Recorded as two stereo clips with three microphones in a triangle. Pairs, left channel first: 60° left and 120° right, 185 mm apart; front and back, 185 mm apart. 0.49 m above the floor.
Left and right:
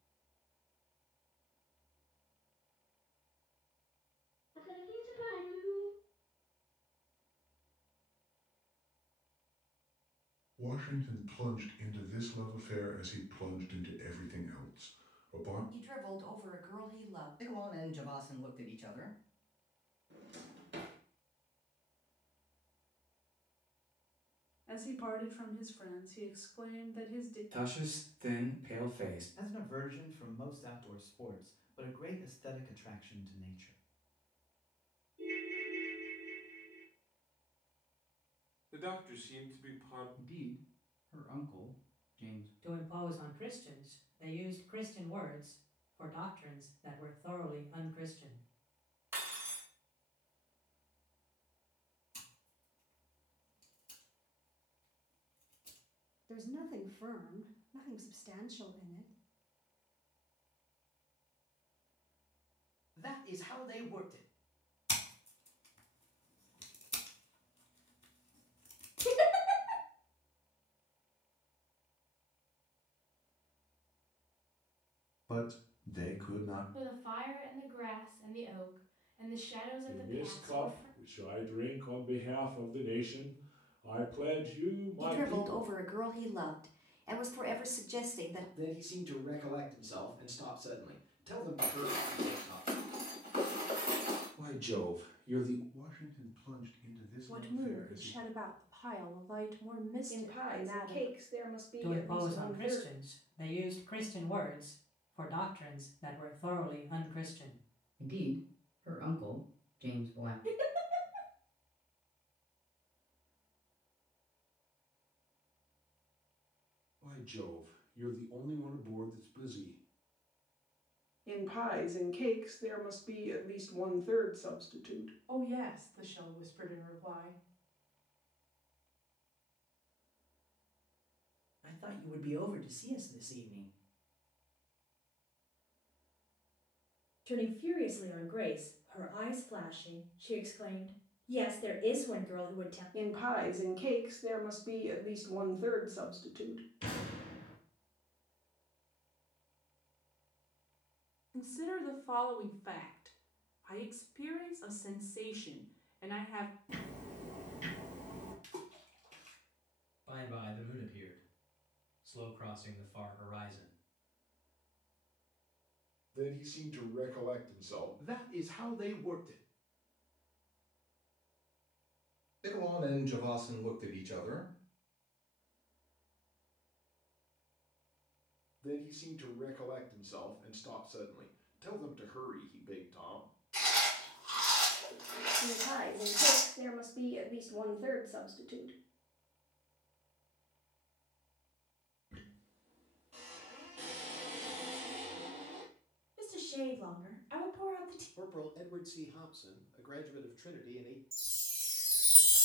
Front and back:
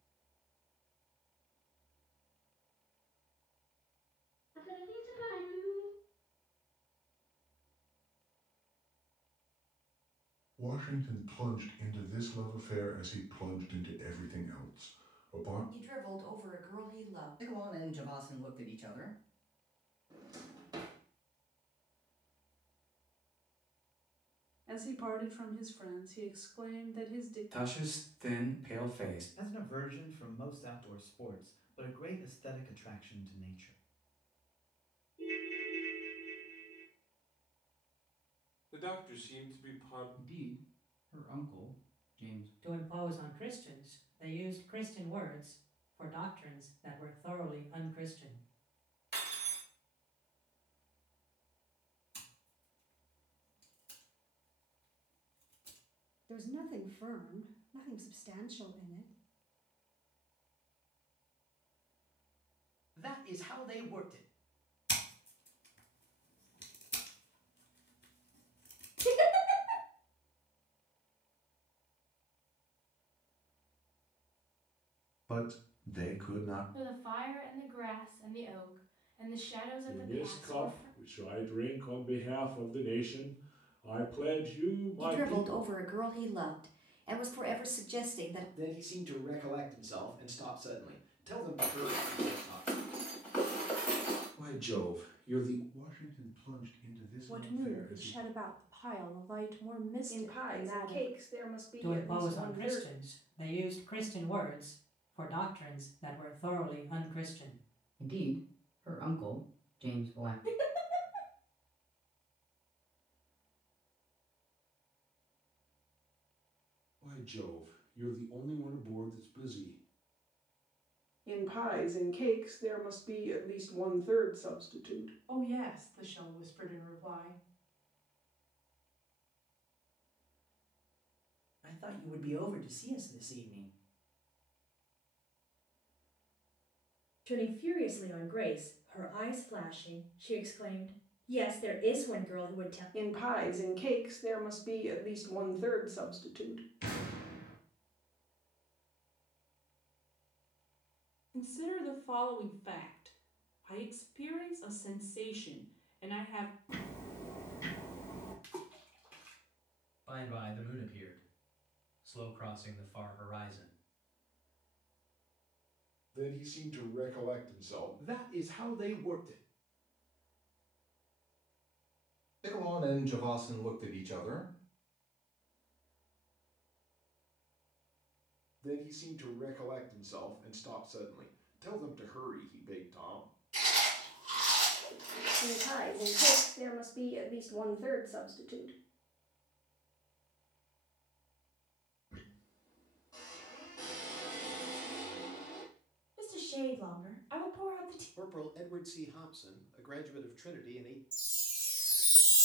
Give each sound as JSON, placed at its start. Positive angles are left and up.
{"t": 4.5, "sound": "singing", "azimuth_deg": 60, "distance_m": 1.4}
{"t": 10.6, "sound": "a man speaking", "azimuth_deg": -120, "distance_m": 1.8}
{"t": 15.7, "sound": "a woman speaking", "azimuth_deg": -175, "distance_m": 2.5}
{"t": 17.4, "sound": "a man speaking", "azimuth_deg": 140, "distance_m": 1.4}
{"t": 20.1, "sound": "a drawer", "azimuth_deg": -115, "distance_m": 0.8}
{"t": 24.7, "sound": "a woman speaking", "azimuth_deg": 135, "distance_m": 1.0}
{"t": 27.5, "sound": "a man speaking", "azimuth_deg": -90, "distance_m": 1.4}
{"t": 29.4, "sound": "a man speaking", "azimuth_deg": 0, "distance_m": 1.5}
{"t": 35.2, "sound": "a ringtone", "azimuth_deg": -70, "distance_m": 1.4}
{"t": 38.7, "sound": "a man speaking", "azimuth_deg": -50, "distance_m": 1.1}
{"t": 40.2, "sound": "a man speaking", "azimuth_deg": 165, "distance_m": 2.5}
{"t": 42.6, "sound": "a man speaking", "azimuth_deg": -165, "distance_m": 2.5}
{"t": 49.1, "sound": "cutlery clinking", "azimuth_deg": 165, "distance_m": 1.3}
{"t": 52.1, "sound": "scissors", "azimuth_deg": -165, "distance_m": 1.7}
{"t": 56.3, "sound": "a woman speaking", "azimuth_deg": -165, "distance_m": 0.7}
{"t": 63.0, "sound": "a man speaking", "azimuth_deg": 100, "distance_m": 0.9}
{"t": 64.9, "sound": "scissors", "azimuth_deg": 5, "distance_m": 1.0}
{"t": 69.0, "sound": "a giggle", "azimuth_deg": 145, "distance_m": 1.7}
{"t": 75.3, "sound": "a man speaking", "azimuth_deg": 75, "distance_m": 0.9}
{"t": 76.7, "sound": "a woman speaking", "azimuth_deg": -130, "distance_m": 1.5}
{"t": 79.9, "sound": "a man speaking", "azimuth_deg": -80, "distance_m": 2.0}
{"t": 85.0, "sound": "a woman speaking", "azimuth_deg": -175, "distance_m": 0.8}
{"t": 88.5, "sound": "a man speaking", "azimuth_deg": -160, "distance_m": 1.6}
{"t": 91.6, "sound": "dishes clattering", "azimuth_deg": -80, "distance_m": 1.6}
{"t": 94.4, "sound": "a man speaking", "azimuth_deg": -90, "distance_m": 1.7}
{"t": 95.7, "sound": "a man speaking", "azimuth_deg": 155, "distance_m": 2.0}
{"t": 97.3, "sound": "a woman speaking", "azimuth_deg": -145, "distance_m": 0.7}
{"t": 100.1, "sound": "a woman speaking", "azimuth_deg": -105, "distance_m": 1.3}
{"t": 101.8, "sound": "a man speaking", "azimuth_deg": 20, "distance_m": 1.1}
{"t": 108.0, "sound": "a man speaking", "azimuth_deg": -135, "distance_m": 2.0}
{"t": 110.4, "sound": "a giggle", "azimuth_deg": -80, "distance_m": 2.0}
{"t": 117.0, "sound": "a man speaking", "azimuth_deg": -140, "distance_m": 1.8}
{"t": 121.3, "sound": "a woman speaking", "azimuth_deg": 150, "distance_m": 1.5}
{"t": 125.3, "sound": "a woman speaking", "azimuth_deg": -155, "distance_m": 2.5}
{"t": 131.6, "sound": "a man speaking", "azimuth_deg": -155, "distance_m": 1.3}
{"t": 137.3, "sound": "a woman speaking", "azimuth_deg": 5, "distance_m": 1.4}
{"t": 142.9, "sound": "a woman speaking", "azimuth_deg": -85, "distance_m": 0.9}
{"t": 146.8, "sound": "an explosion", "azimuth_deg": 0, "distance_m": 0.9}
{"t": 151.3, "sound": "a woman speaking", "azimuth_deg": 0, "distance_m": 0.8}
{"t": 156.7, "sound": "ticking", "azimuth_deg": -70, "distance_m": 1.1}
{"t": 158.4, "sound": "a splash", "azimuth_deg": -105, "distance_m": 0.9}
{"t": 160.1, "sound": "a man speaking", "azimuth_deg": -75, "distance_m": 2.5}
{"t": 166.1, "sound": "a man speaking", "azimuth_deg": -145, "distance_m": 1.5}
{"t": 168.0, "sound": "a man speaking", "azimuth_deg": 160, "distance_m": 0.9}
{"t": 172.4, "sound": "a man speaking", "azimuth_deg": -135, "distance_m": 1.8}
{"t": 178.6, "sound": "a man speaking", "azimuth_deg": 130, "distance_m": 0.9}
{"t": 183.5, "sound": "chewing", "azimuth_deg": 145, "distance_m": 2.0}
{"t": 185.4, "sound": "a woman speaking", "azimuth_deg": -120, "distance_m": 0.8}
{"t": 192.1, "sound": "a squeak", "azimuth_deg": -70, "distance_m": 1.1}
{"t": 196.2, "sound": "a woman speaking", "azimuth_deg": -125, "distance_m": 2.0}
{"t": 198.2, "sound": "a man speaking", "azimuth_deg": 85, "distance_m": 0.8}
{"t": 201.1, "sound": "a chime", "azimuth_deg": -95, "distance_m": 1.7}